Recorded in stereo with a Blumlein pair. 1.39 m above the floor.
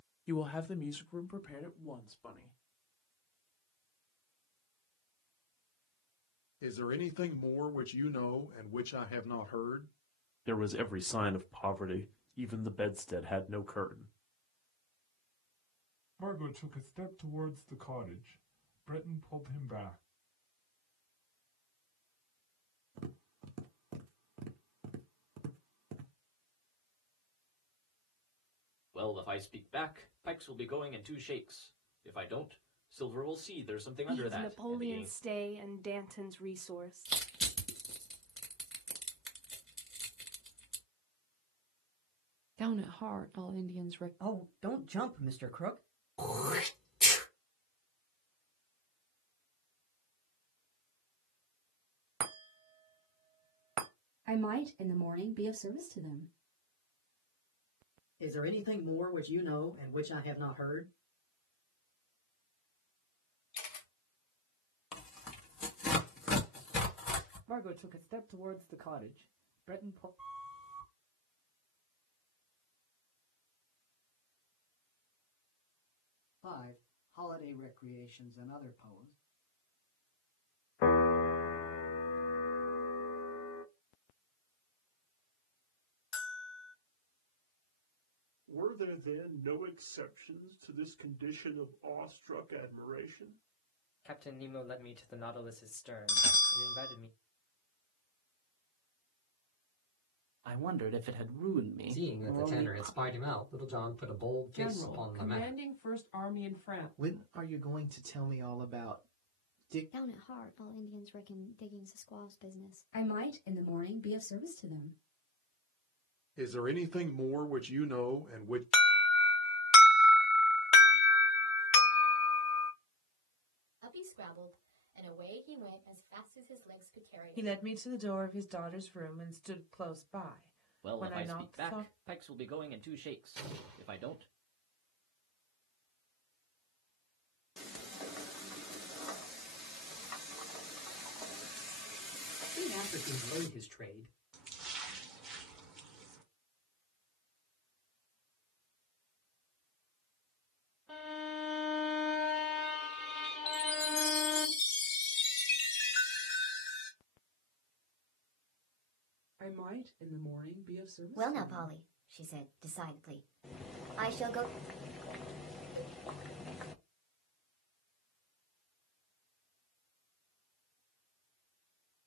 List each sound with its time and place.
0.3 s a woman speaking: 15° left, 0.5 m
6.6 s a man speaking: 60° left, 0.5 m
10.5 s a man speaking: 5° left, 0.8 m
16.2 s a man speaking: 5° right, 1.9 m
23.0 s tapping: 35° right, 0.7 m
28.9 s a man speaking: 10° left, 1.5 m
34.1 s a woman speaking: 25° right, 0.7 m
37.0 s crushing: 10° right, 1.9 m
42.6 s a woman speaking: 35° right, 0.5 m
44.2 s a man speaking: 25° right, 1.1 m
46.2 s throat clearing: 10° left, 1.7 m
52.2 s a chime: 35° right, 1.0 m
54.3 s a woman speaking: 45° right, 1.0 m
58.2 s a man speaking: 70° left, 0.7 m
63.5 s a camera shutter: 35° left, 1.1 m
64.9 s tearing paper: 25° left, 1.3 m
67.5 s a man speaking: 40° right, 0.6 m
70.2 s a flute: 5° right, 1.7 m
76.4 s a man speaking: 45° left, 1.6 m
80.8 s a piano: 45° left, 0.7 m
86.1 s a bell: 20° left, 0.5 m
88.5 s a man speaking: 70° right, 0.6 m
94.0 s a man speaking: 20° left, 1.1 m
96.1 s a bell: 45° left, 1.9 m
100.5 s a man speaking: 55° right, 0.6 m
101.9 s a man speaking: 10° right, 1.8 m
104.5 s a woman speaking: 55° left, 1.2 m
107.0 s a man speaking: 35° right, 0.7 m
109.9 s a woman speaking: 45° left, 0.7 m
112.9 s a woman speaking: 60° left, 1.1 m
116.4 s a man speaking: 5° right, 1.1 m
118.7 s an alarm: 25° left, 1.0 m
123.8 s a woman speaking: 65° right, 0.8 m
127.4 s a woman speaking: 10° right, 1.3 m
130.8 s a man speaking: 40° right, 0.5 m
133.4 s an explosion: 20° right, 1.0 m
137.6 s frying: 10° left, 1.1 m
142.5 s a man speaking: 20° left, 1.6 m
144.3 s a splash: 20° right, 1.0 m
150.9 s a violin: 5° right, 1.9 m
153.5 s a chime: 35° left, 1.1 m
159.4 s a woman speaking: 45° right, 0.8 m
161.2 s a woman speaking: 30° right, 1.0 m
163.4 s boiling: 5° left, 0.6 m
165.8 s a cowbell: 10° left, 1.9 m